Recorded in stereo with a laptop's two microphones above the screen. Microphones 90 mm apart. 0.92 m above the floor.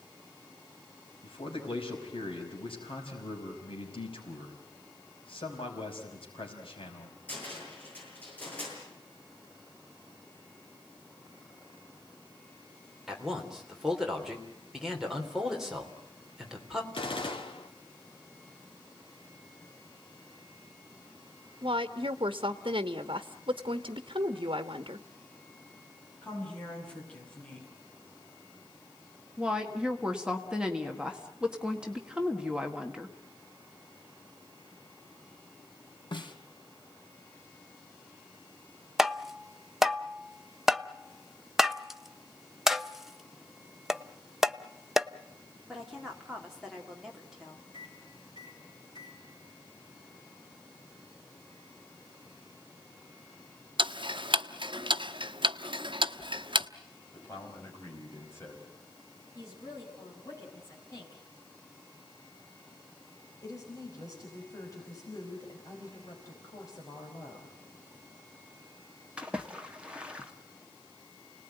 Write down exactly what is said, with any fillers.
Before the glacial period, the Wisconsin River made a detour, somewhat west of its present channel. At once, the folded object began to unfold itself and to puff. Why, you're worse off than any of us. What's going to become of you, I wonder? Come here and forgive me. Why, you're worse off than any of us. What's going to become of you, I wonder? But I cannot promise that I will never tell. The plowman agreed and said, "He's really full of wickedness, I think." It is needless to refer to the smooth and uninterrupted course of our love.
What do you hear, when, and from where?
1.2 s a man speaking: 75° left (ahead or behind), 5 m
7.3 s a cupboard door: 20° left (ahead or behind), 10 m
13.1 s a man speaking: 5° right (ahead or behind), 3 m
16.9 s a gunshot: 75° left (ahead or behind), 2 m
21.6 s a woman speaking: 70° right (ahead or behind), 1.3 m
26.2 s a woman speaking: 10° left (ahead or behind), 7 m
29.4 s a woman speaking: 10° right (ahead or behind), 1.7 m
36.1 s a snare drum: 60° left (ahead or behind), 2.5 m
39.0 s tapping: 5° right (ahead or behind), 0.7 m
45.7 s a woman speaking: 5° right (ahead or behind), 3 m
47.7 s a microwave: 65° left (ahead or behind), 5 m
53.8 s ticking: 65° right (ahead or behind), 0.9 m
57.1 s a man speaking: 30° left (ahead or behind), 7 m
59.4 s a woman speaking: 40° left (ahead or behind), 6 m
63.4 s a woman speaking: 40° left (ahead or behind), 5 m
69.2 s a splash: 10° right (ahead or behind), 1.5 m